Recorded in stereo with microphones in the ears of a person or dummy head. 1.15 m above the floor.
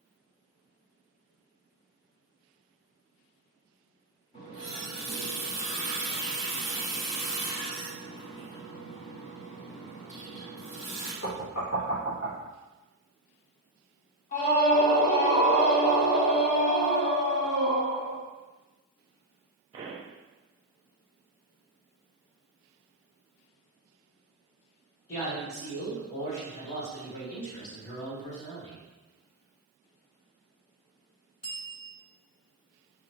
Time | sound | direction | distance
4.3 | a running tap | 35° left (ahead or behind) | 1.5 m
11.2 | knocking | 80° left | 1.6 m
14.3 | a scream | 40° left (ahead or behind) | 1.4 m
19.7 | a pop | 30° right (ahead or behind) | 0.6 m
25.1 | a man speaking | 55° left (ahead or behind) | 1.6 m
31.4 | a bell | 35° left (ahead or behind) | 0.6 m